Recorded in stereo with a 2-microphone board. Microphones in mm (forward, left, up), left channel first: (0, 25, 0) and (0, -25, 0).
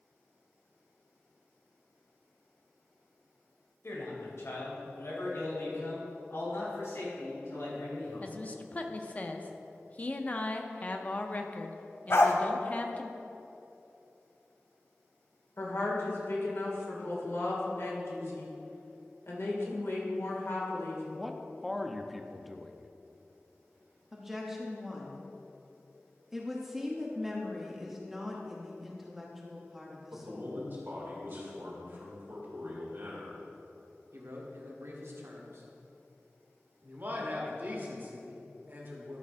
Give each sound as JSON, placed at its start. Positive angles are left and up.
{"t": 3.8, "sound": "a man speaking", "side_deg": 65, "distance_m": 2.5}
{"t": 8.2, "sound": "a woman speaking", "side_deg": 35, "distance_m": 0.6}
{"t": 12.1, "sound": "a dog barking", "side_deg": 60, "distance_m": 0.8}
{"t": 15.6, "sound": "a woman speaking", "side_deg": 65, "distance_m": 2.0}
{"t": 21.1, "sound": "a man speaking", "side_deg": 0, "distance_m": 0.5}
{"t": 24.1, "sound": "a woman speaking", "side_deg": -5, "distance_m": 1.0}
{"t": 30.1, "sound": "a man speaking", "side_deg": -50, "distance_m": 2.5}
{"t": 34.1, "sound": "a man speaking", "side_deg": -60, "distance_m": 1.6}
{"t": 36.8, "sound": "a man speaking", "side_deg": -45, "distance_m": 1.8}